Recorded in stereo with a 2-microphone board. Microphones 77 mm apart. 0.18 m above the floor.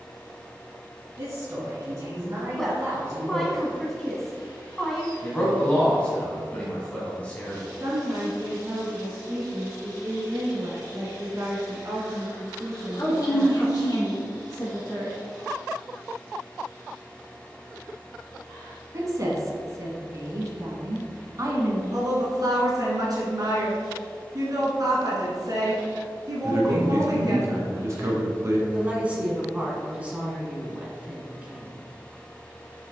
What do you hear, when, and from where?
1.2 s a man speaking: 40° right (ahead or behind), 2.0 m
2.5 s a woman speaking: 5° left (ahead or behind), 1.2 m
5.2 s a man speaking: 20° left (ahead or behind), 1.5 m
7.8 s a woman speaking: 40° right (ahead or behind), 1.5 m
13.0 s a woman speaking: 50° left (ahead or behind), 1.9 m
18.9 s a woman speaking: 45° right (ahead or behind), 1.3 m
21.9 s a woman speaking: 55° right (ahead or behind), 2.5 m
26.4 s a man speaking: 40° right (ahead or behind), 1.5 m
28.7 s a woman speaking: 15° right (ahead or behind), 1.6 m